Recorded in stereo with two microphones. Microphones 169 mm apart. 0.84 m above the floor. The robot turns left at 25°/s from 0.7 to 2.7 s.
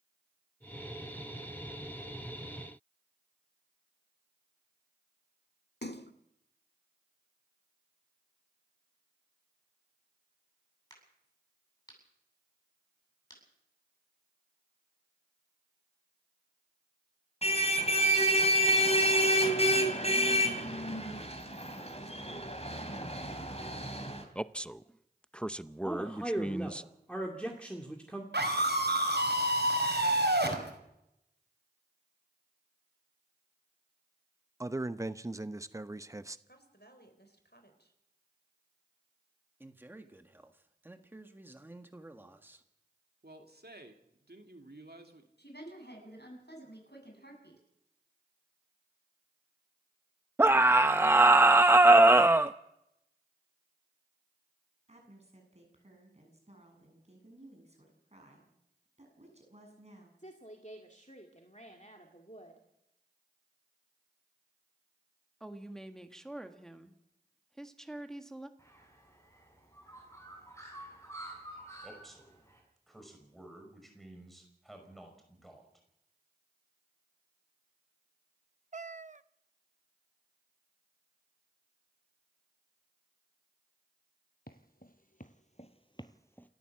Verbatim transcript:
Upso, cursed word, which means... Level are objections which come... Other inventions and discoveries have... Across the valley at Nest Cottage. In very good health, and appears resigned to her loss. Well, say, didn't you realize what... She bent her head with an unpleasantly quickened heartbeat. Ah! Abner said they purred and snarled and gave a mewing sort of cry. But which it was now? Cicely gave a shriek and ran out of the wood. Oh, you may make sure of him. His charities alone. Upso, cursed word, which means have not got.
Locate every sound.
5.8 s a splash: 80° left, 1.2 m
10.9 s a crack: 25° left (ahead or behind), 8.5 m
17.4 s a car horn: 35° left (ahead or behind), 3 m
24.4 s a man speaking: 5° left (ahead or behind), 0.6 m
25.8 s a man speaking: 5° left (ahead or behind), 2 m
28.3 s a scream: 75° right (ahead or behind), 5 m
34.6 s a man speaking: 20° right (ahead or behind), 0.7 m
36.5 s a woman speaking: 75° left (ahead or behind), 4 m
39.6 s a man speaking: 10° right (ahead or behind), 1.8 m
43.2 s a man speaking: 70° right (ahead or behind), 2.5 m
45.4 s a woman speaking: 75° left (ahead or behind), 7.5 m
50.4 s a scream: 15° right (ahead or behind), 0.5 m
54.9 s a woman speaking: 40° right (ahead or behind), 7 m
60.2 s a woman speaking: 45° left (ahead or behind), 2 m
65.4 s a woman speaking: 5° left (ahead or behind), 1.7 m
68.6 s a bird: 15° left (ahead or behind), 7 m
71.8 s a man speaking: centre (ahead or behind), 5.5 m
78.7 s a cat meowing: 45° right (ahead or behind), 0.5 m
84.5 s footsteps: 60° left (ahead or behind), 1.6 m; by 86.5 s 10° left (ahead or behind), 1.1 m